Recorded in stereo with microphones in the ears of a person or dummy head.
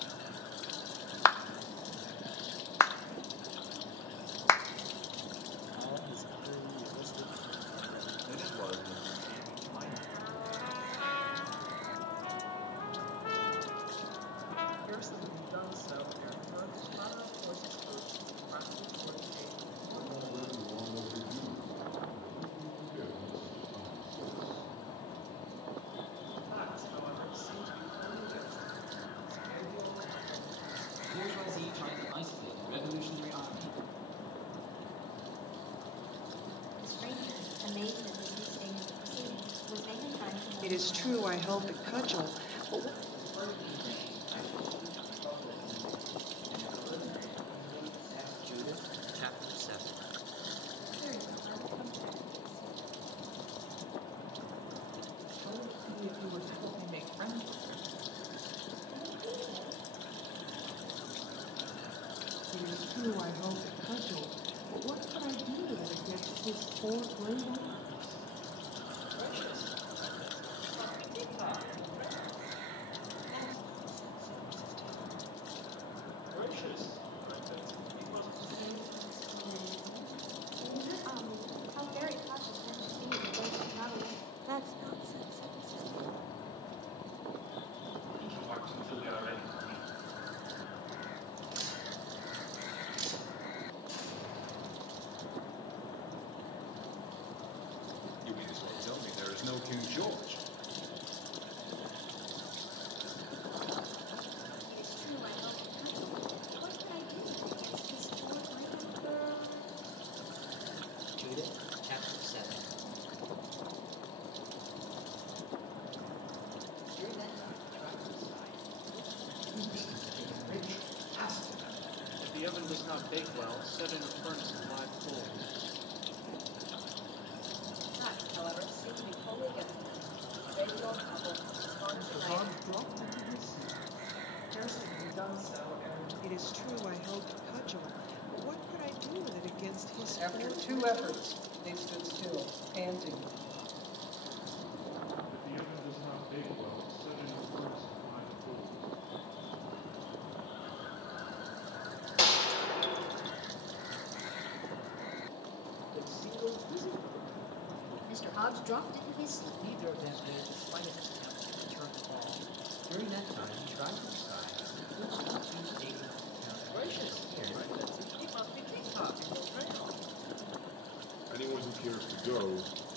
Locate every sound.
1.2 s a clap: 15° left (ahead or behind), 0.6 m
5.7 s a man speaking: 65° left (ahead or behind), 0.8 m
8.3 s a man speaking: 5° left (ahead or behind), 2 m
10.1 s a trumpet: 35° left (ahead or behind), 1.8 m
14.9 s a woman speaking: 55° right (ahead or behind), 1.0 m
20.0 s a man speaking: 5° right (ahead or behind), 5 m
26.5 s a woman speaking: 80° left, 6 m
31.0 s a man speaking: 15° right (ahead or behind), 4 m
36.8 s a woman speaking: 15° left (ahead or behind), 4.5 m
40.6 s a woman speaking: centre (ahead or behind), 1.2 m
43.0 s a man speaking: 30° left (ahead or behind), 6.5 m
48.5 s a man speaking: 80° right, 0.7 m
51.0 s a woman speaking: 80° left, 6.5 m
55.4 s a woman speaking: 30° right (ahead or behind), 1.5 m
58.9 s a woman speaking: 20° right (ahead or behind), 6 m
62.5 s a woman speaking: 20° left (ahead or behind), 1.7 m
69.2 s a man speaking: 60° left (ahead or behind), 7 m
73.3 s a woman speaking: 60° left (ahead or behind), 5.5 m
76.3 s a man speaking: 85° left, 5.5 m
78.4 s a woman speaking: 75° left (ahead or behind), 5 m
81.0 s a woman speaking: 15° right (ahead or behind), 2.5 m
83.1 s a dropped coin: 40° left (ahead or behind), 4 m
84.5 s a woman speaking: 20° right (ahead or behind), 0.8 m
88.2 s a man speaking: 5° right (ahead or behind), 6 m
91.5 s dripping: 20° right (ahead or behind), 1.3 m
93.9 s an explosion: 75° left (ahead or behind), 2.5 m
98.2 s a man speaking: 85° left, 2 m
104.7 s a woman speaking: 85° left, 3 m
109.0 s a piano: 70° left (ahead or behind), 4.5 m
111.2 s a man speaking: 55° left (ahead or behind), 4 m
117.0 s a man speaking: 60° left (ahead or behind), 5 m
119.5 s a woman speaking: 45° left (ahead or behind), 6 m
122.2 s a man speaking: 25° left (ahead or behind), 2 m
128.0 s a woman speaking: 35° left (ahead or behind), 3 m
131.9 s a woman speaking: 70° left (ahead or behind), 1.2 m
134.5 s a woman speaking: 20° left (ahead or behind), 6 m
136.2 s a woman speaking: 45° left (ahead or behind), 1.1 m
140.2 s a woman speaking: 5° right (ahead or behind), 1.9 m
145.3 s a man speaking: 60° left (ahead or behind), 3 m
152.2 s a gunshot: 40° left (ahead or behind), 3 m
155.9 s a man speaking: 50° left (ahead or behind), 4 m
158.1 s a woman speaking: 75° left (ahead or behind), 1.5 m
159.6 s a man speaking: 75° left (ahead or behind), 1.2 m
162.9 s a man speaking: 30° right (ahead or behind), 1.5 m
166.7 s a man speaking: 65° left (ahead or behind), 1.5 m
171.3 s a man speaking: 55° left (ahead or behind), 1.3 m